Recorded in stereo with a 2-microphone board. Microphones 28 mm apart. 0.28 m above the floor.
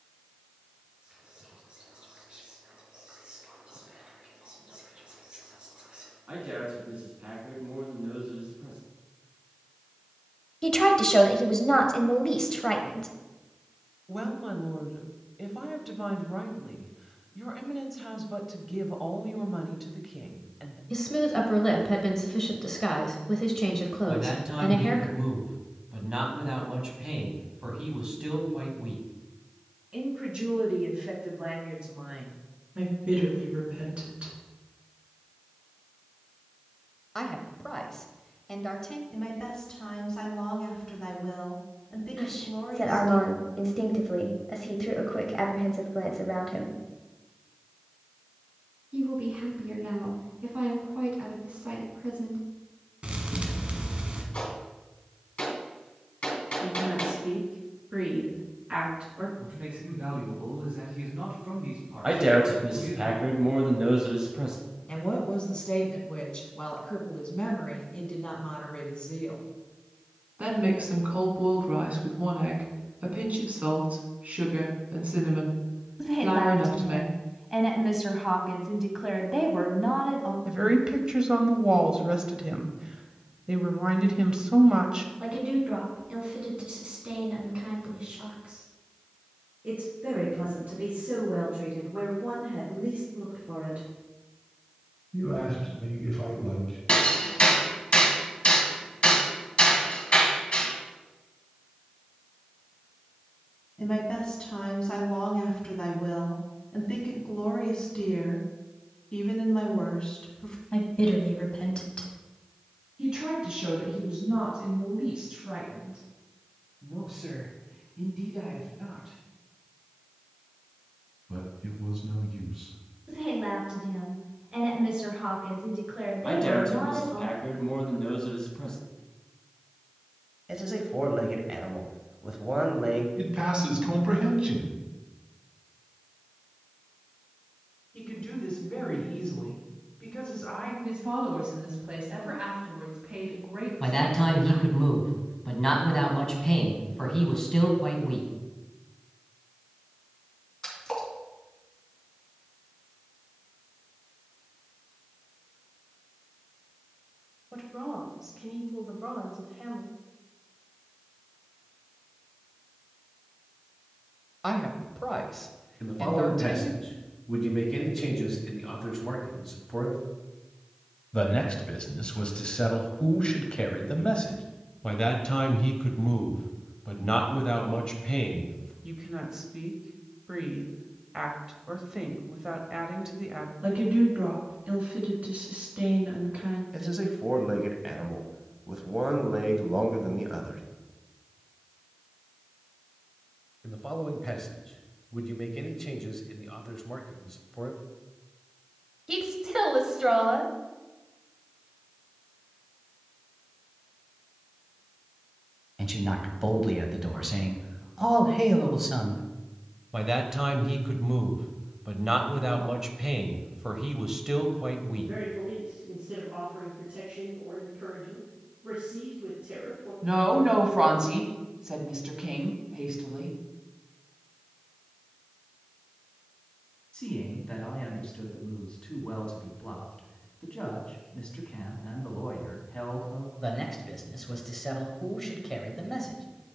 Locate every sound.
1.0 s whispering: 35° right (ahead or behind), 4 m
6.3 s a man speaking: 60° right (ahead or behind), 2.5 m
10.6 s a woman speaking: 25° left (ahead or behind), 1.0 m
14.1 s a woman speaking: 5° right (ahead or behind), 1.1 m
20.9 s a woman speaking: 15° left (ahead or behind), 1.0 m
24.1 s a man speaking: 30° right (ahead or behind), 1.8 m
29.9 s a woman speaking: 35° right (ahead or behind), 2.5 m
32.8 s a woman speaking: 45° right (ahead or behind), 4 m
37.1 s a woman speaking: 15° left (ahead or behind), 1.1 m
39.1 s a woman speaking: 30° left (ahead or behind), 2 m
42.2 s a woman speaking: 5° left (ahead or behind), 1.0 m
48.9 s a woman speaking: 65° right (ahead or behind), 3 m
53.0 s a thud: 45° right (ahead or behind), 1.3 m
54.3 s a gunshot: 50° left (ahead or behind), 3 m
56.6 s a woman speaking: 40° right (ahead or behind), 4 m
59.4 s a man speaking: 60° right (ahead or behind), 4.5 m
62.0 s a man speaking: 35° right (ahead or behind), 1.1 m
64.9 s a woman speaking: 40° left (ahead or behind), 2 m
70.4 s a woman speaking: 65° right (ahead or behind), 2 m
76.0 s a woman speaking: 10° right (ahead or behind), 1.5 m
80.5 s a woman speaking: 30° right (ahead or behind), 1.0 m
85.2 s a woman speaking: 40° right (ahead or behind), 3.5 m
89.6 s a woman speaking: 65° right (ahead or behind), 3.5 m
95.1 s a man speaking: 20° left (ahead or behind), 3 m
96.9 s hammering: 45° left (ahead or behind), 1.6 m
103.8 s a woman speaking: 35° left (ahead or behind), 2.5 m
110.7 s a woman speaking: 40° left (ahead or behind), 2 m
113.0 s a woman speaking: 30° right (ahead or behind), 4 m
116.8 s a man speaking: 15° right (ahead or behind), 1.8 m
121.3 s a man speaking: 15° right (ahead or behind), 3.5 m
123.1 s a woman speaking: 30° right (ahead or behind), 4 m
126.2 s a man speaking: 20° left (ahead or behind), 2.5 m
130.5 s a man speaking: 20° right (ahead or behind), 1.4 m
133.2 s a man speaking: 35° right (ahead or behind), 1.9 m
137.9 s a woman speaking: 40° left (ahead or behind), 3.5 m
140.8 s a woman speaking: 45° right (ahead or behind), 1.8 m
143.8 s a man speaking: 15° left (ahead or behind), 2.5 m
150.6 s a splash: 25° left (ahead or behind), 3 m
157.5 s a woman speaking: 15° right (ahead or behind), 1.5 m
164.4 s a woman speaking: 5° left (ahead or behind), 0.9 m
165.8 s a man speaking: 5° left (ahead or behind), 1.8 m
171.1 s a man speaking: 40° left (ahead or behind), 1.2 m
174.8 s a man speaking: 30° left (ahead or behind), 1.2 m
178.8 s a woman speaking: 20° right (ahead or behind), 1.1 m
183.6 s a woman speaking: 70° right (ahead or behind), 3 m
186.7 s a man speaking: 15° right (ahead or behind), 1.2 m
193.6 s a man speaking: 10° left (ahead or behind), 1.0 m
199.1 s a woman speaking: 20° right (ahead or behind), 1.2 m
205.8 s a man speaking: 10° right (ahead or behind), 1.3 m
209.9 s a man speaking: 15° right (ahead or behind), 0.9 m
215.0 s a man speaking: 60° right (ahead or behind), 2.5 m
220.0 s a woman speaking: 25° right (ahead or behind), 1.6 m
226.9 s a man speaking: 45° left (ahead or behind), 2 m
233.4 s a man speaking: 10° left (ahead or behind), 1.3 m